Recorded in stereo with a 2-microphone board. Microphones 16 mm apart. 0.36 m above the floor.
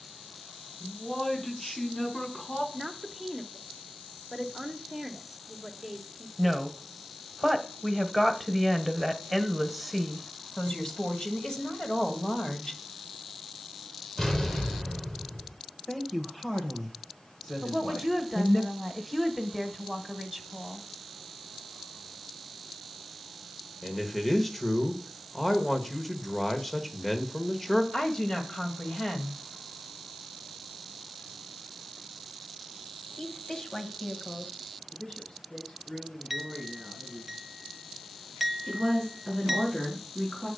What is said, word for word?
Why did she never come? Not the pain of this, but its unfairness is what dazed people. No, but we have got to the end of that endless sea. Hosier's fortune is not at all large. Thank you heartily. But what would you have done, Marilla, if you had been dared to walk a ridgepole? And if it is true, I want you to drive such men from the church. I do not comprehend. These fish-white vehicles. The bishop's fixed room and glory now. It was of an order requested.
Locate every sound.
0.8 s a man speaking: 35° left (ahead or behind), 4 m
2.7 s a woman speaking: 5° right (ahead or behind), 0.9 m
6.4 s a woman speaking: 5° left (ahead or behind), 1.2 m
10.6 s a woman speaking: 55° left (ahead or behind), 1.7 m
14.2 s an explosion: 45° left (ahead or behind), 3.5 m
15.9 s a man speaking: 35° left (ahead or behind), 1.2 m
17.6 s a woman speaking: centre (ahead or behind), 1.3 m
23.8 s a man speaking: 15° left (ahead or behind), 1.2 m
27.9 s a woman speaking: 55° left (ahead or behind), 1.7 m
33.2 s a woman speaking: 50° left (ahead or behind), 2.5 m
34.9 s a man speaking: 70° left (ahead or behind), 4 m
36.3 s a clink: 10° right (ahead or behind), 0.7 m
38.7 s a woman speaking: 45° left (ahead or behind), 3.5 m